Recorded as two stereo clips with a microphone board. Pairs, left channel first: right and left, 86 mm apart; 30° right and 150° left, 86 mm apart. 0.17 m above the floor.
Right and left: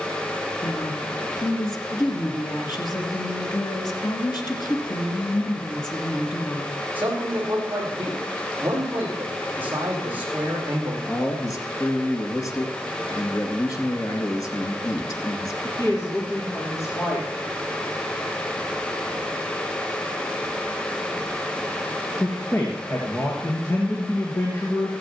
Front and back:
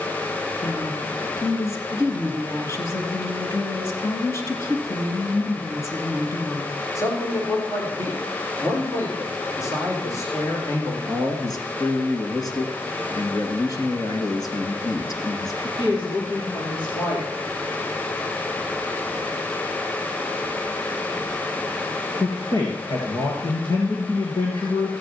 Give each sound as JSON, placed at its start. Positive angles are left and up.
{"t": 0.6, "sound": "a woman speaking", "azimuth_deg": -80, "distance_m": 2.5}
{"t": 7.0, "sound": "a man speaking", "azimuth_deg": 20, "distance_m": 8.5}
{"t": 11.1, "sound": "a man speaking", "azimuth_deg": -55, "distance_m": 2.5}
{"t": 15.8, "sound": "a woman speaking", "azimuth_deg": -40, "distance_m": 4.5}
{"t": 22.2, "sound": "a man speaking", "azimuth_deg": -40, "distance_m": 2.5}